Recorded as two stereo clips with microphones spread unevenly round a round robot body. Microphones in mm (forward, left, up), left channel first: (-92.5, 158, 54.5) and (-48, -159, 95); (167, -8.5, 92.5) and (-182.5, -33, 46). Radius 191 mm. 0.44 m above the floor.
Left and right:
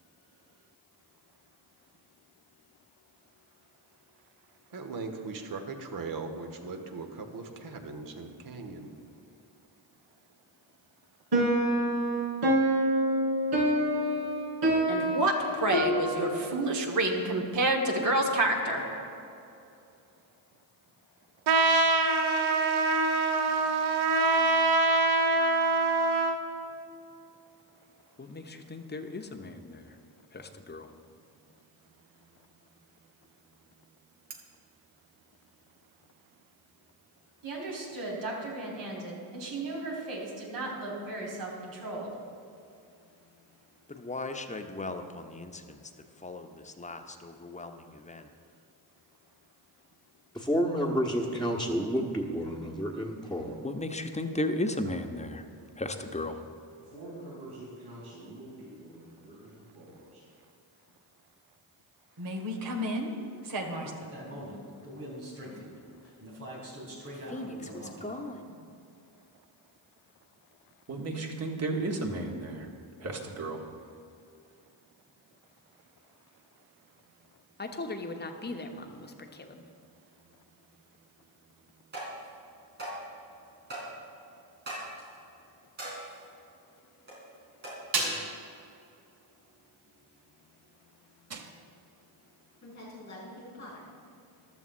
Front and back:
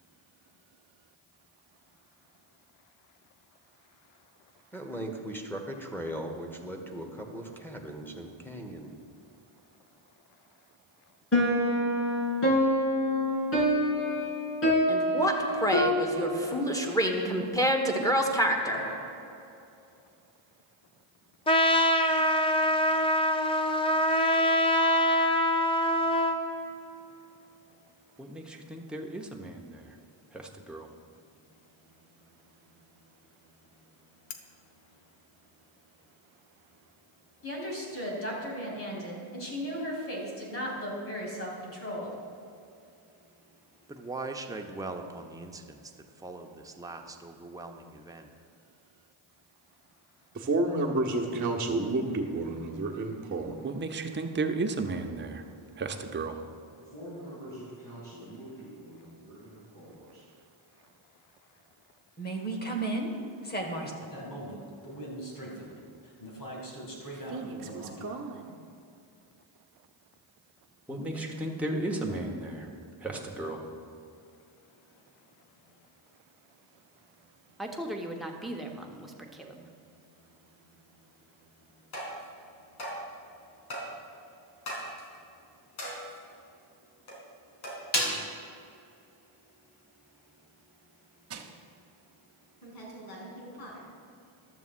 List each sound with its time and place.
4.7 s a man speaking: 85° right, 1.4 m
11.3 s a piano: 50° right, 3.5 m
14.9 s a woman speaking: 80° right, 1.6 m
21.5 s a trumpet: 75° right, 0.6 m
28.2 s a man speaking: 110° left, 0.9 m
34.3 s cutlery clinking: 15° right, 1.0 m
37.4 s a woman speaking: 50° right, 3.5 m
43.9 s a man speaking: 125° left, 0.9 m
50.4 s a man speaking: 175° left, 1.3 m
53.6 s a man speaking: 150° left, 0.9 m
56.8 s a man speaking: 80° right, 4.5 m
62.2 s a woman speaking: 60° right, 1.9 m
64.0 s a man speaking: 30° right, 4 m
67.1 s a woman speaking: 155° left, 1.1 m
70.9 s a man speaking: 100° right, 1.8 m
77.6 s a woman speaking: 105° left, 1.1 m
81.9 s tapping: 20° right, 4 m
87.9 s a snare drum: 60° right, 3 m
91.3 s crushing: 125° right, 1.3 m
92.6 s a woman speaking: 35° left, 5 m